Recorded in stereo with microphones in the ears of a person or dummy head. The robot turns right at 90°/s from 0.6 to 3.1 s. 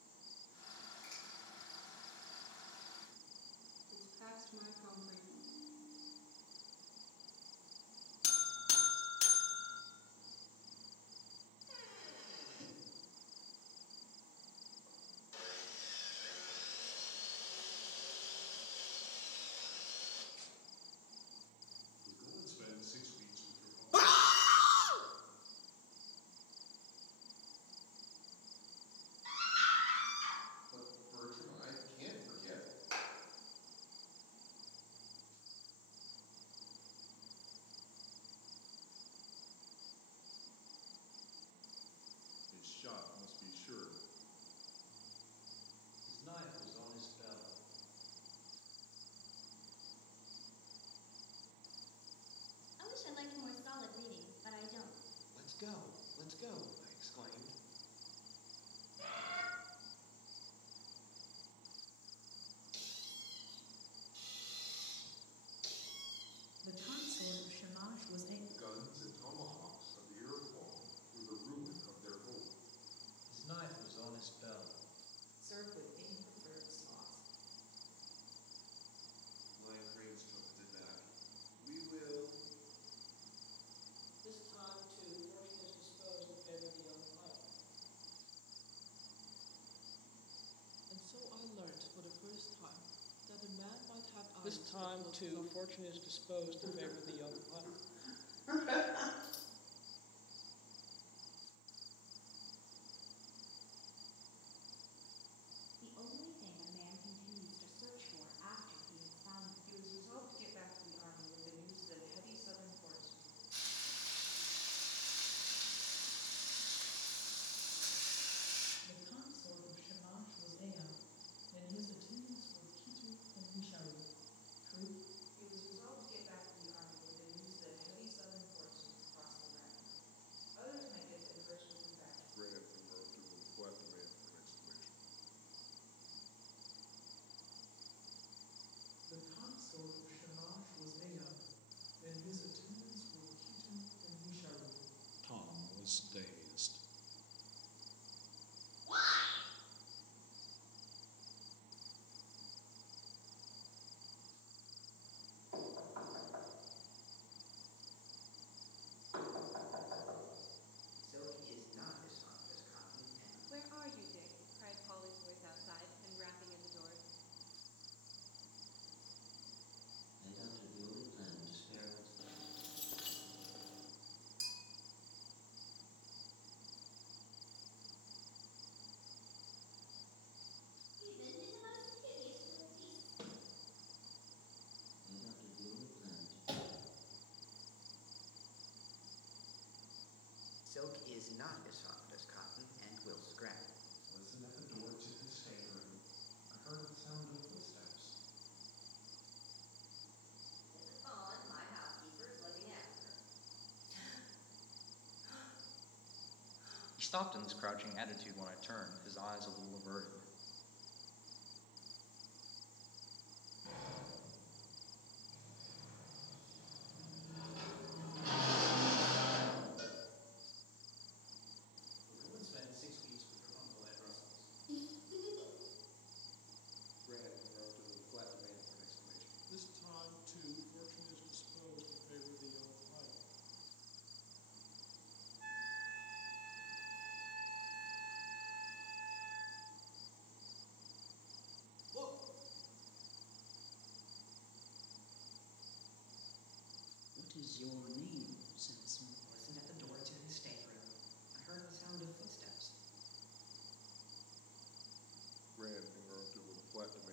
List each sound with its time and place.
1.0 s a finger snap: 45° left (ahead or behind), 4 m; by 1.2 s 30° left (ahead or behind), 4 m
3.9 s a woman speaking: 70° right (ahead or behind), 1.8 m
5.3 s a ringtone: 60° right (ahead or behind), 3.5 m
8.2 s a buzzer: 40° left (ahead or behind), 0.8 m
11.7 s a squeak: 40° right (ahead or behind), 1.6 m
15.3 s sawing: 15° left (ahead or behind), 1.3 m
20.4 s tearing paper: 55° right (ahead or behind), 1.6 m
22.1 s a man speaking: 55° right (ahead or behind), 1.5 m
23.9 s a scream: 45° left (ahead or behind), 0.6 m
29.2 s a scream: 35° right (ahead or behind), 2.5 m
30.7 s a man speaking: 30° right (ahead or behind), 3 m
32.9 s a clap: 85° right, 3 m
42.5 s a man speaking: 20° left (ahead or behind), 0.6 m
46.0 s a man speaking: 30° right (ahead or behind), 3 m
52.8 s a woman speaking: 25° left (ahead or behind), 1.5 m
55.3 s a man speaking: 30° left (ahead or behind), 0.9 m
59.0 s a bird: 35° right (ahead or behind), 1.6 m
62.7 s a squeak: 60° right (ahead or behind), 1.7 m
66.6 s a woman speaking: 80° right, 1.0 m
68.5 s a man speaking: 25° right (ahead or behind), 3 m
73.3 s a man speaking: 30° left (ahead or behind), 1.3 m
75.4 s a woman speaking: 50° right (ahead or behind), 1.4 m
79.6 s a man speaking: 60° right (ahead or behind), 1.4 m
84.2 s a man speaking: centre (ahead or behind), 3.5 m
90.9 s a woman speaking: 25° right (ahead or behind), 0.6 m
94.4 s a man speaking: centre (ahead or behind), 0.6 m
96.6 s laughter: 5° left (ahead or behind), 3 m
99.2 s scissors: 50° left (ahead or behind), 0.6 m
105.8 s a woman speaking: 20° right (ahead or behind), 0.8 m
109.7 s a woman speaking: 15° right (ahead or behind), 1.8 m
113.5 s frying: 75° right (ahead or behind), 1.5 m
118.8 s a woman speaking: 40° left (ahead or behind), 1.2 m
125.4 s a woman speaking: 80° right, 3.5 m
132.3 s a man speaking: 45° left (ahead or behind), 0.6 m
139.1 s a woman speaking: 65° right (ahead or behind), 2.5 m
145.2 s a man speaking: 40° right (ahead or behind), 0.5 m
148.9 s a shout: 65° right (ahead or behind), 3 m
155.5 s knocking: 55° right (ahead or behind), 1.5 m
161.0 s a man speaking: 65° right (ahead or behind), 2.5 m
163.5 s a woman speaking: 10° right (ahead or behind), 0.9 m
170.2 s a man speaking: 25° right (ahead or behind), 4 m
172.2 s keys jangling: centre (ahead or behind), 0.7 m
174.4 s a bell: 60° right (ahead or behind), 1.2 m
181.0 s a woman speaking: 85° right, 1.5 m
183.2 s a thud: 25° right (ahead or behind), 1.2 m
185.0 s a man speaking: 25° left (ahead or behind), 1.6 m
186.5 s a door slam: 25° right (ahead or behind), 1.2 m
190.7 s a man speaking: 65° left (ahead or behind), 0.9 m
194.1 s a man speaking: 25° right (ahead or behind), 1.3 m
200.7 s a woman speaking: 10° right (ahead or behind), 2.5 m
203.9 s a gasp: 80° right, 2.5 m
207.0 s a man speaking: 5° left (ahead or behind), 0.7 m
213.7 s a sliding door: 45° right (ahead or behind), 2 m
219.8 s a cowbell: 80° right, 2.5 m
222.1 s a man speaking: 80° right, 3.5 m
224.7 s a giggle: 70° right (ahead or behind), 2.5 m
227.1 s a man speaking: 30° left (ahead or behind), 0.8 m
229.5 s a man speaking: 70° left (ahead or behind), 1.1 m
235.4 s a flute: 50° right (ahead or behind), 1.5 m
241.9 s a shout: 40° right (ahead or behind), 1.3 m
247.2 s a woman speaking: 45° left (ahead or behind), 0.7 m
249.3 s a man speaking: 55° right (ahead or behind), 1.4 m
255.6 s a man speaking: 10° right (ahead or behind), 0.5 m